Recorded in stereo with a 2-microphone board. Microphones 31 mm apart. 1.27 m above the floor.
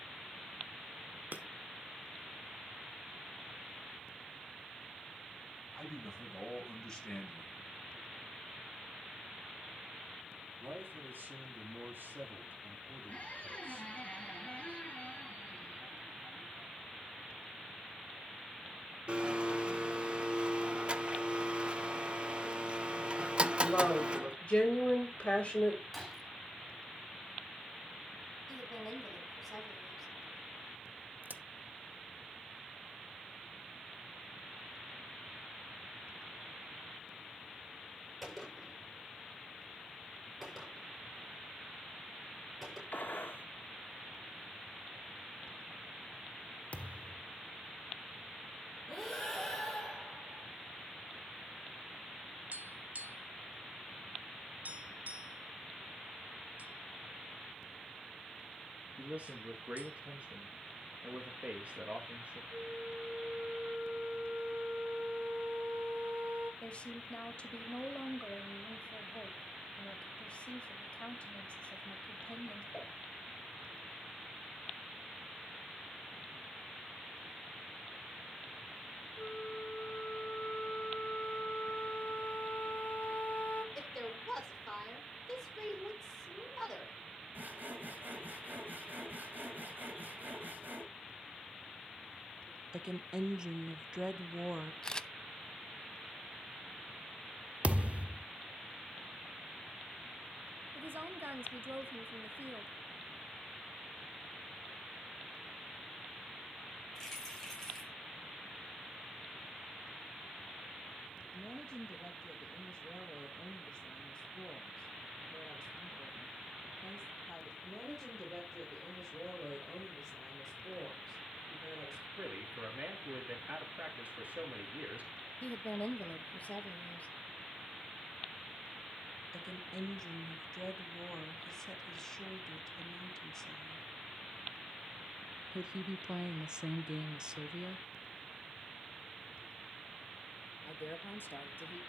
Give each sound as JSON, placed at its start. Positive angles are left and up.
{"t": 1.3, "sound": "breaking glass", "side_deg": -65, "distance_m": 1.6}
{"t": 5.7, "sound": "a man speaking", "side_deg": 15, "distance_m": 6.5}
{"t": 10.6, "sound": "a man speaking", "side_deg": -80, "distance_m": 3.0}
{"t": 13.1, "sound": "a squeak", "side_deg": 40, "distance_m": 7.0}
{"t": 19.1, "sound": "a blender", "side_deg": -35, "distance_m": 0.6}
{"t": 23.6, "sound": "a woman speaking", "side_deg": 30, "distance_m": 6.5}
{"t": 25.9, "sound": "breaking glass", "side_deg": 5, "distance_m": 4.5}
{"t": 28.5, "sound": "a woman speaking", "side_deg": 0, "distance_m": 8.0}
{"t": 31.2, "sound": "a crack", "side_deg": -60, "distance_m": 0.9}
{"t": 38.2, "sound": "a gunshot", "side_deg": -5, "distance_m": 8.0}
{"t": 42.9, "sound": "a gunshot", "side_deg": 70, "distance_m": 1.8}
{"t": 46.7, "sound": "a thud", "side_deg": 45, "distance_m": 1.3}
{"t": 48.9, "sound": "breathing", "side_deg": 10, "distance_m": 6.0}
{"t": 52.5, "sound": "tapping", "side_deg": -50, "distance_m": 1.6}
{"t": 59.0, "sound": "a man speaking", "side_deg": -45, "distance_m": 1.5}
{"t": 62.5, "sound": "a flute", "side_deg": -50, "distance_m": 1.5}
{"t": 66.6, "sound": "a woman speaking", "side_deg": 40, "distance_m": 2.5}
{"t": 72.7, "sound": "a pop", "side_deg": 20, "distance_m": 5.0}
{"t": 79.2, "sound": "a flute", "side_deg": 50, "distance_m": 0.9}
{"t": 83.8, "sound": "a woman speaking", "side_deg": 10, "distance_m": 4.5}
{"t": 87.3, "sound": "sawing", "side_deg": -65, "distance_m": 2.0}
{"t": 92.7, "sound": "a woman speaking", "side_deg": -25, "distance_m": 0.9}
{"t": 94.8, "sound": "a camera shutter", "side_deg": 25, "distance_m": 0.6}
{"t": 97.6, "sound": "a thud", "side_deg": -45, "distance_m": 1.1}
{"t": 100.8, "sound": "a woman speaking", "side_deg": -80, "distance_m": 1.2}
{"t": 107.0, "sound": "keys jangling", "side_deg": 10, "distance_m": 5.5}
{"t": 111.3, "sound": "a woman speaking", "side_deg": 30, "distance_m": 2.0}
{"t": 117.6, "sound": "a woman speaking", "side_deg": 0, "distance_m": 4.0}
{"t": 122.2, "sound": "a man speaking", "side_deg": -50, "distance_m": 3.0}
{"t": 125.4, "sound": "a woman speaking", "side_deg": 45, "distance_m": 1.8}
{"t": 129.3, "sound": "a woman speaking", "side_deg": 15, "distance_m": 2.0}
{"t": 135.5, "sound": "a woman speaking", "side_deg": -25, "distance_m": 0.7}
{"t": 140.6, "sound": "a woman speaking", "side_deg": 80, "distance_m": 1.3}